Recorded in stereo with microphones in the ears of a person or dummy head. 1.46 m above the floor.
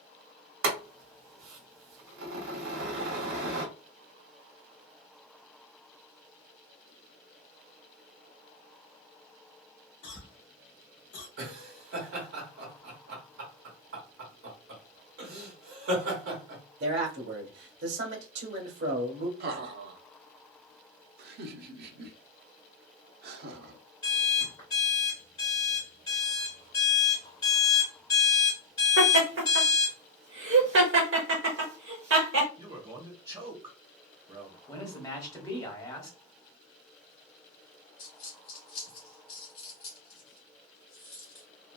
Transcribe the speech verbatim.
Thereafterward, the summit to and fro moved. You were going to choke. Bro, when is the match to be, I asked.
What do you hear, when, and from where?
0.6 s boiling: 75° right (ahead or behind), 1.0 m
10.0 s a cough: 60° left (ahead or behind), 1.0 m
11.4 s laughter: 65° right (ahead or behind), 1.3 m
16.8 s a man speaking: 55° right (ahead or behind), 1.3 m
19.4 s laughter: 50° right (ahead or behind), 0.7 m
24.0 s an alarm clock: 15° left (ahead or behind), 1.2 m
29.0 s laughter: 60° right (ahead or behind), 0.7 m
32.6 s a man speaking: 30° right (ahead or behind), 1.1 m
34.7 s a man speaking: 10° left (ahead or behind), 1.1 m
38.0 s a dropped coin: 45° left (ahead or behind), 1.6 m